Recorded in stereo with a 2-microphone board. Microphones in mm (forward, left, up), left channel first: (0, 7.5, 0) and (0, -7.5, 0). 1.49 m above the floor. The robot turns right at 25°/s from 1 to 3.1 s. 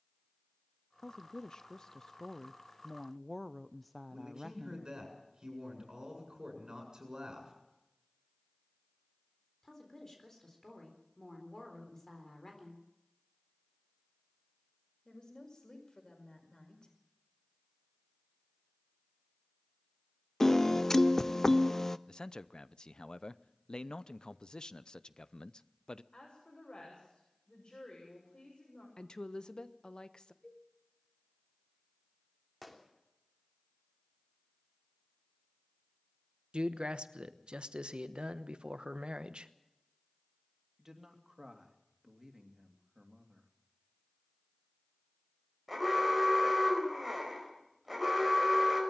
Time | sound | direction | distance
1.0 | a woman speaking | 125° left | 0.5 m
4.1 | a man speaking | 45° right (ahead or behind) | 7.5 m
9.6 | a woman speaking | 25° left (ahead or behind) | 4 m
15.1 | a woman speaking | 50° left (ahead or behind) | 5 m
20.4 | a piano | 30° left (ahead or behind) | 0.6 m
22.1 | a man speaking | 55° left (ahead or behind) | 0.7 m
26.1 | a woman speaking | 80° left | 6.5 m
29.0 | a woman speaking | 55° left (ahead or behind) | 1.0 m
30.4 | a cowbell | 85° left | 9 m
32.6 | a gunshot | 10° left (ahead or behind) | 3 m
36.5 | a man speaking | 80° right | 1.0 m
40.8 | a man speaking | 30° right (ahead or behind) | 3 m
45.7 | an alarm | centre (ahead or behind) | 5 m